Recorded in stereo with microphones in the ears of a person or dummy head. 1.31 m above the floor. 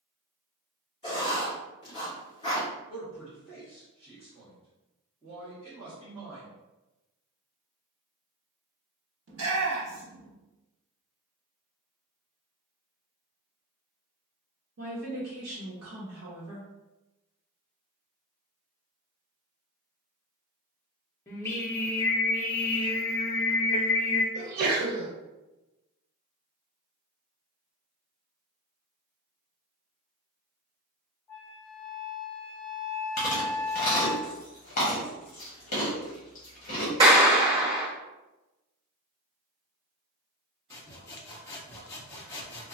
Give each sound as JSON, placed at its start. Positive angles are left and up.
{"t": 1.0, "sound": "writing", "side_deg": 30, "distance_m": 1.7}
{"t": 2.9, "sound": "a man speaking", "side_deg": 5, "distance_m": 1.3}
{"t": 9.3, "sound": "a shout", "side_deg": -65, "distance_m": 1.1}
{"t": 14.8, "sound": "a woman speaking", "side_deg": -65, "distance_m": 0.8}
{"t": 21.3, "sound": "singing", "side_deg": 15, "distance_m": 0.6}
{"t": 24.4, "sound": "a sneeze", "side_deg": -55, "distance_m": 1.0}
{"t": 31.3, "sound": "a flute", "side_deg": 20, "distance_m": 1.6}
{"t": 33.2, "sound": "chewing", "side_deg": 45, "distance_m": 0.9}
{"t": 37.0, "sound": "a clap", "side_deg": -20, "distance_m": 0.7}
{"t": 40.7, "sound": "sawing", "side_deg": 15, "distance_m": 0.5}